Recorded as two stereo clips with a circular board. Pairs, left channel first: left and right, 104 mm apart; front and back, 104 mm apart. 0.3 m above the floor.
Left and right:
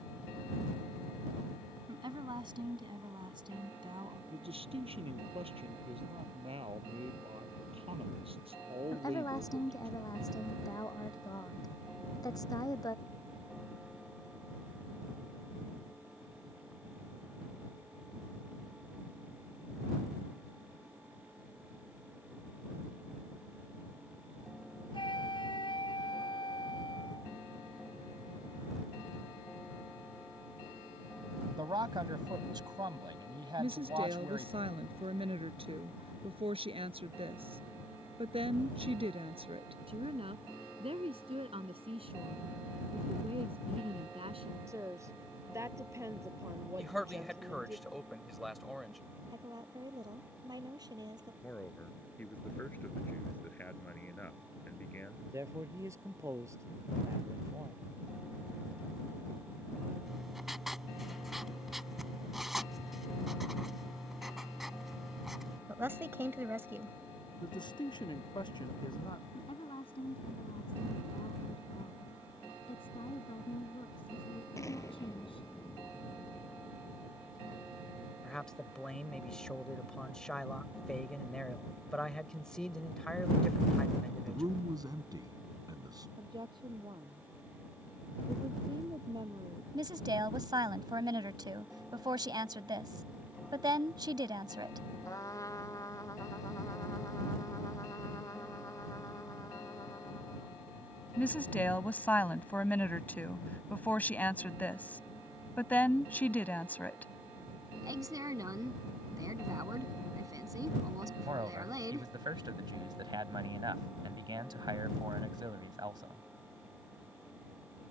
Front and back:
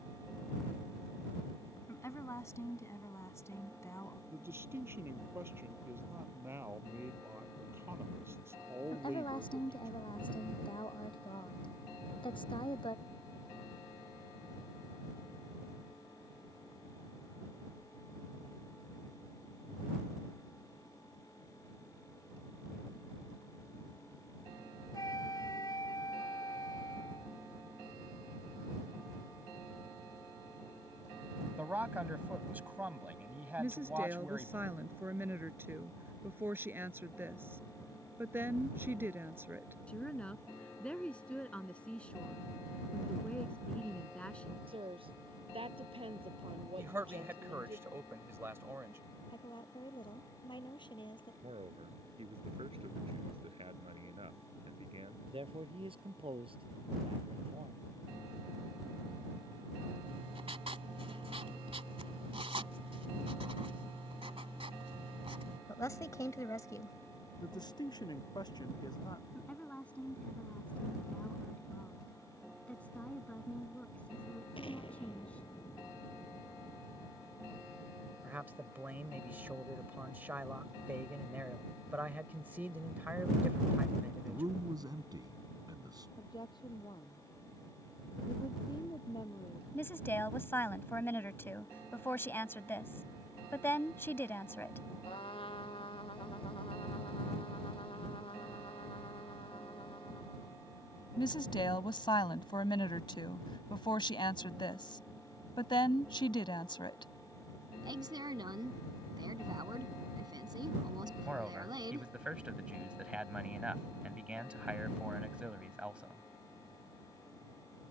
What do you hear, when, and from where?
1.9 s a woman speaking: 60° right
4.3 s a man speaking: 115° right
8.9 s a woman speaking: 35° left
24.9 s a flute: 55° left
31.6 s a man speaking: 110° right
33.6 s a woman speaking: 110° right
39.9 s a woman speaking: 80° right
44.7 s a woman speaking: 150° right
46.8 s a man speaking: straight behind
49.3 s a woman speaking: 40° right
51.4 s a man speaking: 160° left
55.3 s a man speaking: 150° right
60.1 s writing: 175° right
65.7 s a woman speaking: 35° right
67.4 s a man speaking: 50° left
69.3 s a woman speaking: 75° left
74.6 s an explosion: 30° left
78.2 s a man speaking: 160° left
84.3 s a man speaking: 135° right
86.2 s a woman speaking: 45° right
89.7 s a woman speaking: 60° right
95.0 s a trumpet: 30° left
101.2 s a woman speaking: 20° left
107.8 s a woman speaking: 140° right
111.2 s a man speaking: 105° right